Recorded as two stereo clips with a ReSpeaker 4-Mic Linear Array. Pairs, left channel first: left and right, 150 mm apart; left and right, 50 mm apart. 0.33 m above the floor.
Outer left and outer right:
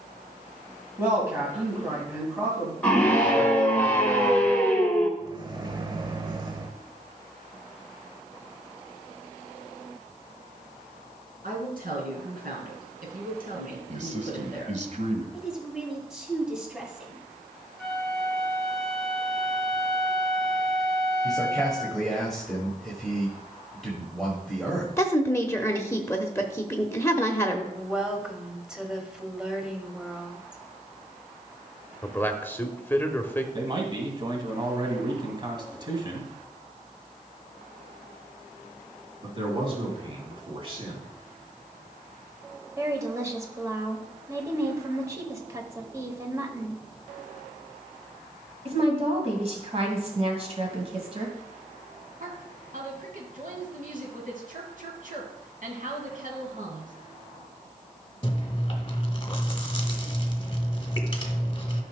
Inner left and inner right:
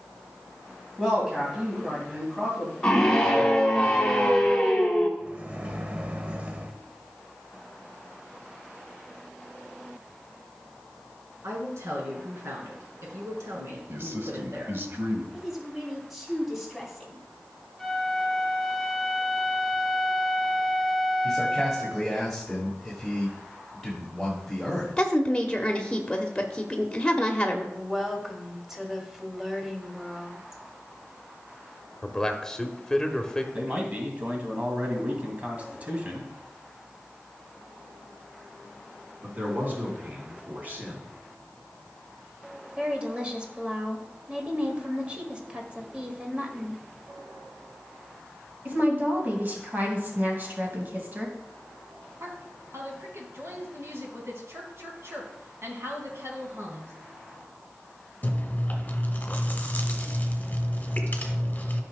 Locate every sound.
1.0 s a man speaking: 15° right (ahead or behind), 2.5 m
2.8 s a scream: 10° left (ahead or behind), 1.2 m
5.2 s a microwave: 30° right (ahead or behind), 0.8 m
11.4 s a woman speaking: 75° right (ahead or behind), 3.5 m
13.9 s a man speaking: 55° right (ahead or behind), 1.6 m
15.3 s a woman speaking: 5° right (ahead or behind), 3 m
17.8 s a flute: centre (ahead or behind), 2.5 m
21.2 s a man speaking: centre (ahead or behind), 1.7 m
25.0 s a woman speaking: 20° left (ahead or behind), 0.9 m
27.7 s a woman speaking: 5° right (ahead or behind), 1.6 m
32.0 s a man speaking: 15° left (ahead or behind), 0.9 m
33.5 s a man speaking: 30° right (ahead or behind), 2 m
39.2 s a man speaking: 35° right (ahead or behind), 3.5 m
42.8 s a woman speaking: 20° right (ahead or behind), 1.5 m
48.6 s a woman speaking: 40° right (ahead or behind), 2.5 m
52.2 s a woman speaking: 65° right (ahead or behind), 3 m
58.2 s chewing: 35° left (ahead or behind), 1.3 m